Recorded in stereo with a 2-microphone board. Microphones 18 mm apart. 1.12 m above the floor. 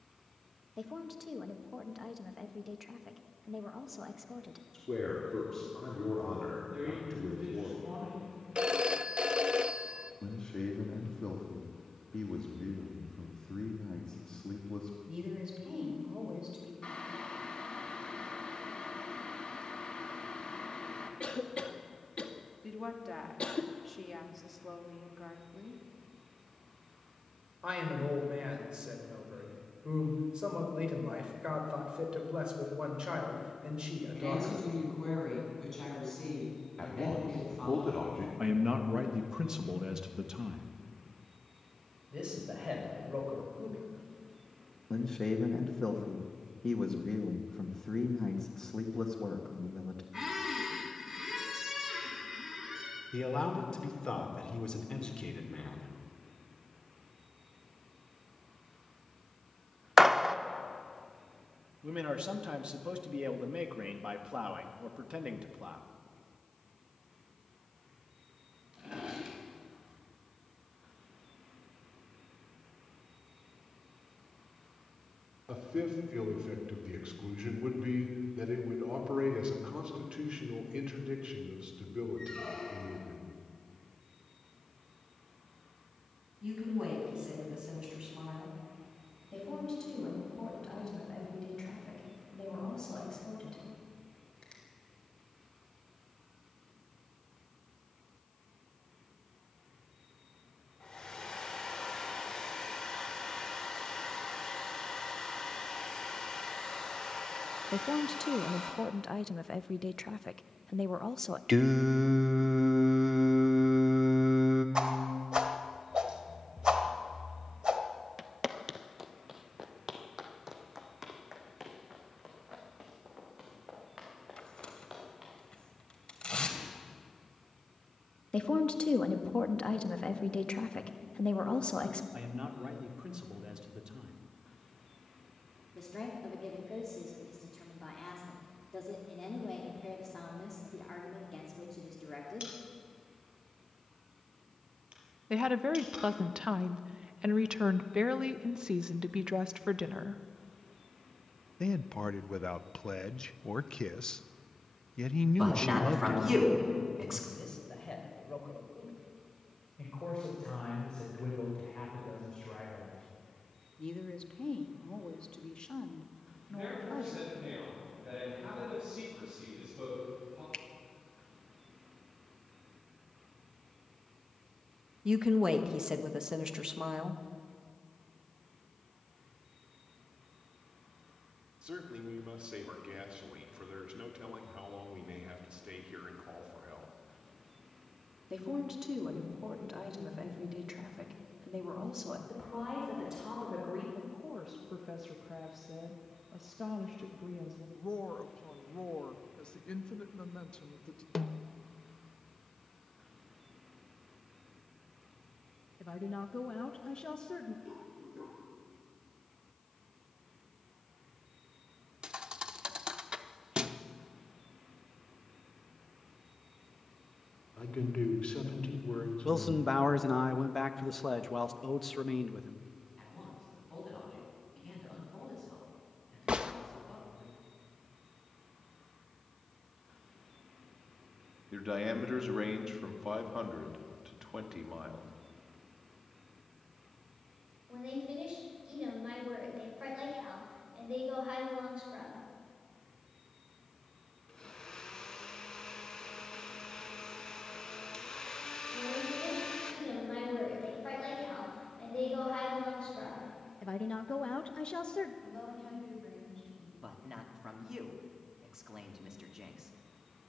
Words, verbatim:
They formed, too, an important item of everyday traffic, and they were also exported. Swear first, on your honor, not to inform. When shaven and filthy, he was reeling from three nights of sleepless. Neither is pain always to be. Did what die? She asked slowly and guardedly. I am an old man, said Milburgh, whom, somewhat late in life, God thought fit to bless with one child, and she a daughter. Answer to your query, which I received. At once, bolted object. I am not rightly principled as to the time. This is the head of Roker Hooter. When shaven and filthy, he was reeling from three nights of sleepless work on the millet. He allowed it to be thought that he was an educated man. Women are sometimes supposed to be able to make rain by plowing or pretending to plow. A fifth ill effect of the exclusion would be that it would operate as a constitutional interdiction of stability in women. You can wait, he said with a sinister smile. They formed, too, an important item of everyday traffic, and they were also exported. They formed, too, an important item of everyday traffic, and they were also... They formed, too, an important item of everyday traffic, and they were also ex- I am not rightly principled as to the time. The strength of a given criticism is determined by asking, does it in any way impair the soundness of the argument against which it is directed? They had a very pleasant time, and returned barely in season to be dressed for dinner. They had parted without pledge or kiss, yet he knew but she loved from him. You. This is the head of Roker Hooter. In course of time, this had dwindled to half a dozen stragglers. Neither is pain always to be shunned, nor Therefore pleasure. Said Paon, that in habit of secrecy is both... You can wait, he said with a sinister smile. Certainly we must save our gasoline, for there is no telling how long we may have to stay here and call for help. They formed, too, an important item of everyday traffic, and they were also at the prize at the top of a great... Of course, Professor Kraft said, astonished at Brienne's roar upon roar as the infinite momentum of the... If I do not go out, I shall certainly... I can do seventy words. Wilson, Bowers, and I went back for the sledge whilst Oates remained with him. At once, the folded object began to unfold itself and to curl itself up. Their diameters range from five hundred to twenty miles. When they finish, you know, my word, they fight like hell, and they go hide a long scrub. When they finish, you know, my word, they fight like hell, and they go hide a long scrub. If I do not go out, I shall cert- Well, it can be arranged. But not from you, exclaimed Mister Jenks.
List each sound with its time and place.
0.8 s a woman speaking: 5° right (ahead or behind), 1.8 m
4.7 s a man speaking: 15° left (ahead or behind), 3.5 m
6.7 s a man speaking: 70° right (ahead or behind), 4 m
8.6 s a phone ringing: 55° right (ahead or behind), 0.7 m
10.2 s a man speaking: 40° left (ahead or behind), 2.5 m
15.1 s a woman speaking: 45° right (ahead or behind), 6 m
16.8 s boiling: 60° left (ahead or behind), 3.5 m
21.2 s a cough: 75° left (ahead or behind), 2 m
22.6 s a woman speaking: 10° right (ahead or behind), 2.5 m
27.6 s a man speaking: 65° right (ahead or behind), 4 m
34.1 s a woman speaking: 10° left (ahead or behind), 9 m
36.8 s a man speaking: 30° left (ahead or behind), 2.5 m
38.4 s a man speaking: 45° right (ahead or behind), 1.5 m
42.1 s a man speaking: 80° right, 5.5 m
44.9 s a man speaking: 25° left (ahead or behind), 1.6 m
50.1 s a squeak: 30° right (ahead or behind), 3.5 m
53.1 s a man speaking: 50° left (ahead or behind), 3.5 m
60.0 s a gunshot: 15° right (ahead or behind), 0.7 m
61.8 s a man speaking: 70° right (ahead or behind), 1.7 m
68.7 s a drawer: 65° right (ahead or behind), 4.5 m
75.5 s a man speaking: 60° right (ahead or behind), 3.5 m
82.2 s a squeak: 30° left (ahead or behind), 4.5 m
86.4 s a woman speaking: 65° right (ahead or behind), 8.5 m
89.3 s a woman speaking: 25° left (ahead or behind), 9 m
94.4 s a finger snap: 45° left (ahead or behind), 4.5 m
100.8 s a hair dryer: 35° left (ahead or behind), 5 m
107.7 s a woman speaking: 15° left (ahead or behind), 0.6 m
111.5 s singing: centre (ahead or behind), 1.1 m
114.8 s a whoosh: 55° right (ahead or behind), 1.4 m
118.2 s footsteps: 15° right (ahead or behind), 1.1 m; by 125.4 s 30° right (ahead or behind), 6.5 m
124.4 s tearing paper: 60° left (ahead or behind), 2.5 m
128.3 s a woman speaking: 70° left (ahead or behind), 1.7 m
132.1 s a man speaking: 45° right (ahead or behind), 2.5 m
135.8 s a woman speaking: 5° left (ahead or behind), 2.5 m
142.4 s a pop: 65° right (ahead or behind), 4.5 m
145.3 s a woman speaking: 45° right (ahead or behind), 1.0 m
151.6 s a man speaking: 35° left (ahead or behind), 0.6 m
155.4 s a man speaking: 20° right (ahead or behind), 4.5 m
157.3 s a man speaking: 40° left (ahead or behind), 4 m
159.8 s a man speaking: 35° left (ahead or behind), 4.5 m
163.8 s a woman speaking: 65° left (ahead or behind), 2.0 m
166.5 s a man speaking: 70° right (ahead or behind), 9 m
170.5 s a finger snap: 60° left (ahead or behind), 1.1 m
175.1 s a woman speaking: 50° right (ahead or behind), 1.4 m
181.6 s a man speaking: 70° right (ahead or behind), 3 m
188.3 s a woman speaking: 25° right (ahead or behind), 2.5 m
192.3 s a woman speaking: 30° right (ahead or behind), 4 m
193.9 s a woman speaking: 15° right (ahead or behind), 1.6 m
197.8 s a woman speaking: 55° left (ahead or behind), 1.2 m
201.2 s a snare drum: 10° left (ahead or behind), 0.8 m
205.8 s a woman speaking: 60° left (ahead or behind), 1.3 m
207.7 s a rattle: 80° right, 8.5 m
212.0 s a thud: 50° right (ahead or behind), 0.9 m
217.6 s a man speaking: 80° left, 3 m
219.2 s a man speaking: 5° left (ahead or behind), 1.2 m
223.0 s a man speaking: 5° left (ahead or behind), 9.5 m
226.3 s a gunshot: 65° right (ahead or behind), 1.0 m
231.5 s a man speaking: 30° right (ahead or behind), 2 m
237.7 s a woman speaking: 85° right, 6.5 m
244.3 s a blender: 35° left (ahead or behind), 2.5 m
248.7 s a woman speaking: 40° left (ahead or behind), 6.5 m
253.6 s a woman speaking: 55° left (ahead or behind), 1.1 m
255.2 s a woman speaking: 5° left (ahead or behind), 8 m
256.8 s a man speaking: 30° right (ahead or behind), 2.5 m